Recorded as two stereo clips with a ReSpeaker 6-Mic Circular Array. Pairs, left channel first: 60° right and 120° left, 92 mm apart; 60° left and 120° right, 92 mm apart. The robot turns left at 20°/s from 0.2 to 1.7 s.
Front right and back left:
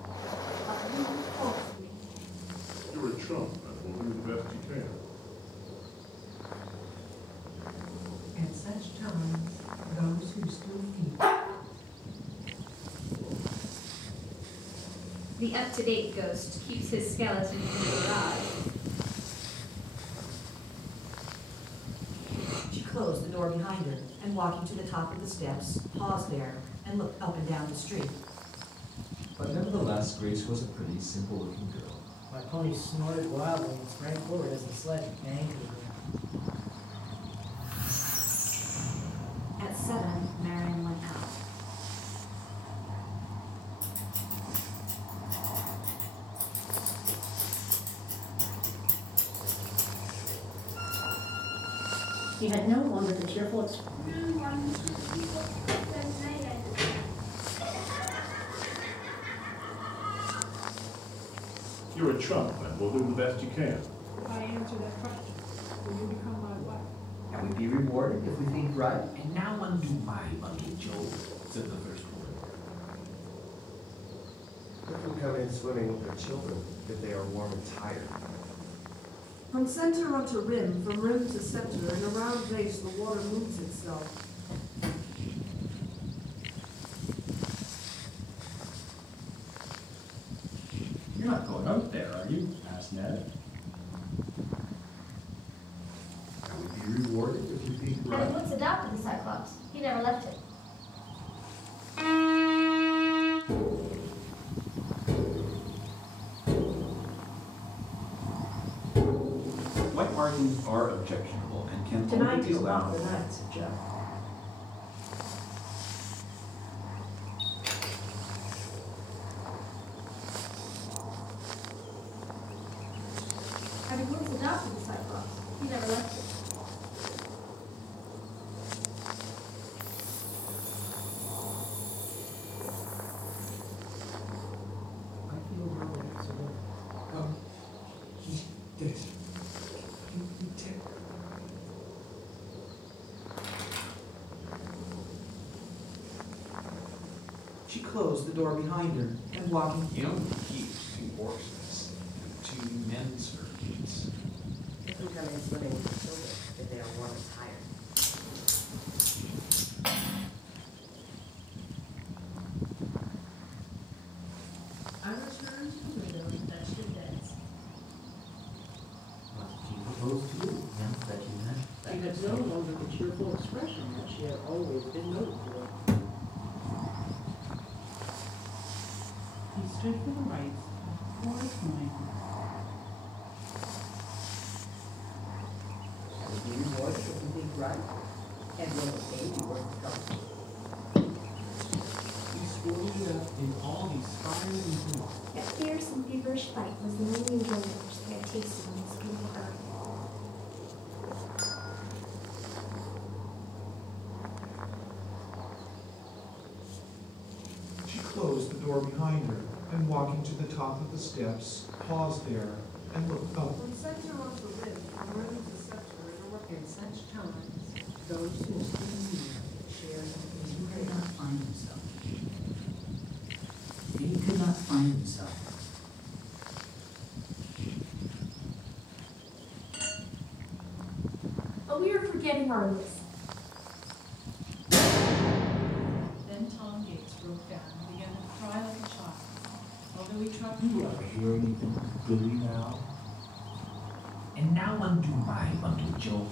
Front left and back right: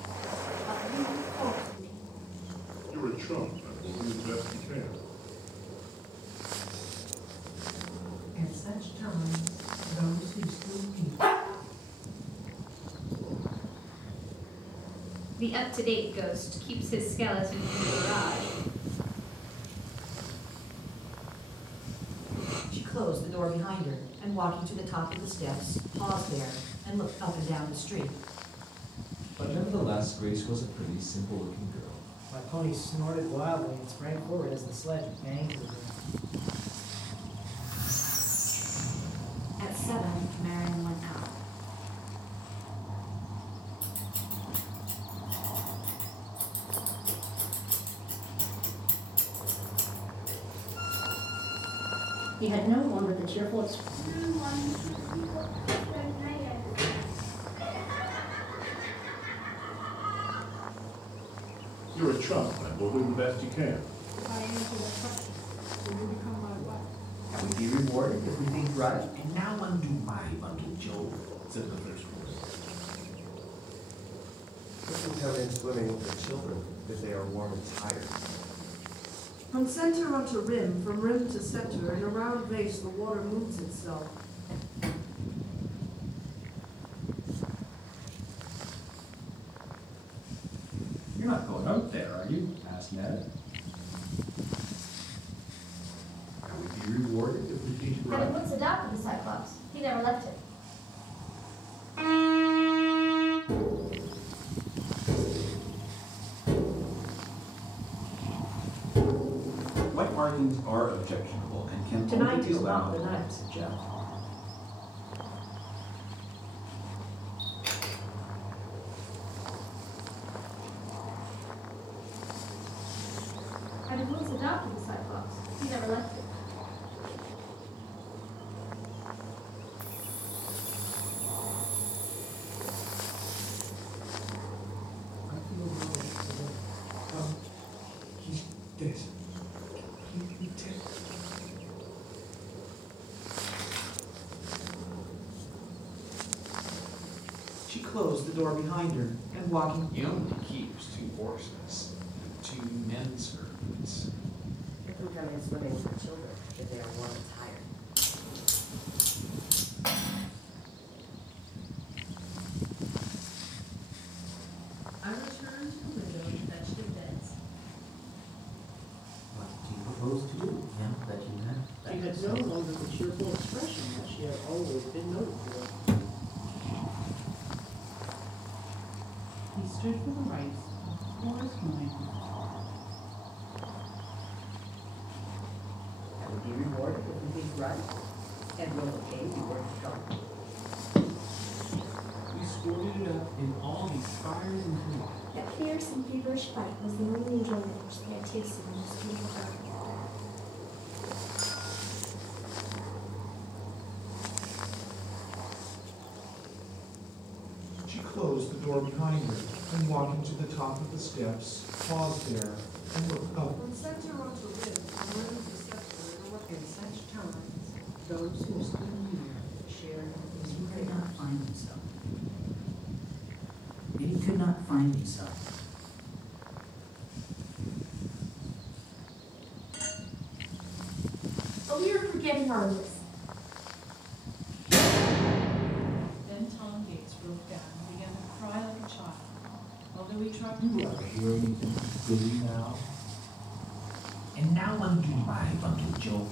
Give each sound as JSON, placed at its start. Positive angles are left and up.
{"t": 0.7, "sound": "a woman speaking", "azimuth_deg": 145, "distance_m": 1.1}
{"t": 2.9, "sound": "a man speaking", "azimuth_deg": 120, "distance_m": 1.3}
{"t": 8.3, "sound": "a woman speaking", "azimuth_deg": 0, "distance_m": 1.9}
{"t": 11.2, "sound": "a dog barking", "azimuth_deg": 70, "distance_m": 1.6}
{"t": 15.4, "sound": "a woman speaking", "azimuth_deg": 135, "distance_m": 1.3}
{"t": 17.5, "sound": "snoring", "azimuth_deg": 105, "distance_m": 1.2}
{"t": 22.7, "sound": "a man speaking", "azimuth_deg": -5, "distance_m": 1.5}
{"t": 29.4, "sound": "a man speaking", "azimuth_deg": 65, "distance_m": 2.0}
{"t": 32.3, "sound": "a man speaking", "azimuth_deg": 155, "distance_m": 1.1}
{"t": 37.4, "sound": "a squeak", "azimuth_deg": 50, "distance_m": 0.8}
{"t": 39.6, "sound": "a woman speaking", "azimuth_deg": 150, "distance_m": 1.3}
{"t": 43.8, "sound": "scissors", "azimuth_deg": 70, "distance_m": 1.8}
{"t": 50.8, "sound": "a violin", "azimuth_deg": 5, "distance_m": 1.2}
{"t": 52.4, "sound": "a woman speaking", "azimuth_deg": -105, "distance_m": 1.6}
{"t": 53.9, "sound": "a child speaking", "azimuth_deg": -140, "distance_m": 0.9}
{"t": 57.5, "sound": "laughter", "azimuth_deg": 60, "distance_m": 1.7}
{"t": 61.9, "sound": "a man speaking", "azimuth_deg": 40, "distance_m": 1.4}
{"t": 64.2, "sound": "a woman speaking", "azimuth_deg": -10, "distance_m": 1.1}
{"t": 67.3, "sound": "a man speaking", "azimuth_deg": -40, "distance_m": 1.1}
{"t": 69.2, "sound": "a man speaking", "azimuth_deg": 70, "distance_m": 1.1}
{"t": 74.9, "sound": "a man speaking", "azimuth_deg": -105, "distance_m": 1.2}
{"t": 79.5, "sound": "a woman speaking", "azimuth_deg": 140, "distance_m": 1.8}
{"t": 84.5, "sound": "a drawer", "azimuth_deg": -30, "distance_m": 1.6}
{"t": 91.2, "sound": "a man speaking", "azimuth_deg": 180, "distance_m": 1.2}
{"t": 96.5, "sound": "a man speaking", "azimuth_deg": -30, "distance_m": 1.6}
{"t": 98.1, "sound": "a woman speaking", "azimuth_deg": -125, "distance_m": 1.5}
{"t": 102.0, "sound": "a violin", "azimuth_deg": -170, "distance_m": 0.6}
{"t": 103.5, "sound": "tapping", "azimuth_deg": -85, "distance_m": 1.8}
{"t": 109.9, "sound": "a man speaking", "azimuth_deg": 65, "distance_m": 1.2}
{"t": 112.1, "sound": "a woman speaking", "azimuth_deg": -40, "distance_m": 1.5}
{"t": 117.4, "sound": "a camera shutter", "azimuth_deg": 10, "distance_m": 0.7}
{"t": 123.9, "sound": "a woman speaking", "azimuth_deg": 95, "distance_m": 1.5}
{"t": 129.8, "sound": "keys jangling", "azimuth_deg": -30, "distance_m": 1.7}
{"t": 135.3, "sound": "a man speaking", "azimuth_deg": 175, "distance_m": 1.2}
{"t": 137.1, "sound": "a man speaking", "azimuth_deg": -25, "distance_m": 1.5}
{"t": 143.4, "sound": "a pop", "azimuth_deg": -40, "distance_m": 0.8}
{"t": 147.7, "sound": "a man speaking", "azimuth_deg": 130, "distance_m": 1.3}
{"t": 149.9, "sound": "a man speaking", "azimuth_deg": 170, "distance_m": 1.0}
{"t": 154.9, "sound": "a man speaking", "azimuth_deg": -100, "distance_m": 1.7}
{"t": 158.0, "sound": "dripping", "azimuth_deg": 80, "distance_m": 0.8}
{"t": 159.8, "sound": "cutlery clinking", "azimuth_deg": 55, "distance_m": 0.9}
{"t": 165.0, "sound": "a woman speaking", "azimuth_deg": -65, "distance_m": 1.7}
{"t": 169.3, "sound": "a man speaking", "azimuth_deg": 70, "distance_m": 2.0}
{"t": 171.9, "sound": "a woman speaking", "azimuth_deg": 135, "distance_m": 1.6}
{"t": 175.9, "sound": "a thud", "azimuth_deg": 65, "distance_m": 0.6}
{"t": 179.6, "sound": "a woman speaking", "azimuth_deg": -175, "distance_m": 1.1}
{"t": 186.2, "sound": "a man speaking", "azimuth_deg": -40, "distance_m": 1.4}
{"t": 190.1, "sound": "footsteps", "azimuth_deg": 45, "distance_m": 0.7}
{"t": 192.3, "sound": "a man speaking", "azimuth_deg": 115, "distance_m": 1.8}
{"t": 195.3, "sound": "a woman speaking", "azimuth_deg": -120, "distance_m": 1.2}
{"t": 201.4, "sound": "a bell", "azimuth_deg": -165, "distance_m": 0.6}
{"t": 207.9, "sound": "a man speaking", "azimuth_deg": 25, "distance_m": 1.6}
{"t": 213.6, "sound": "a woman speaking", "azimuth_deg": 165, "distance_m": 1.0}
{"t": 216.5, "sound": "a woman speaking", "azimuth_deg": -40, "distance_m": 1.9}
{"t": 220.5, "sound": "a man speaking", "azimuth_deg": 65, "distance_m": 1.0}
{"t": 224.0, "sound": "a man speaking", "azimuth_deg": 90, "distance_m": 1.3}
{"t": 229.7, "sound": "a clink", "azimuth_deg": 55, "distance_m": 0.9}
{"t": 231.7, "sound": "a woman speaking", "azimuth_deg": -30, "distance_m": 2.0}
{"t": 234.7, "sound": "a door slam", "azimuth_deg": -25, "distance_m": 1.7}
{"t": 236.3, "sound": "a woman speaking", "azimuth_deg": 45, "distance_m": 1.8}
{"t": 240.6, "sound": "a man speaking", "azimuth_deg": 90, "distance_m": 1.3}
{"t": 244.3, "sound": "a man speaking", "azimuth_deg": -5, "distance_m": 1.6}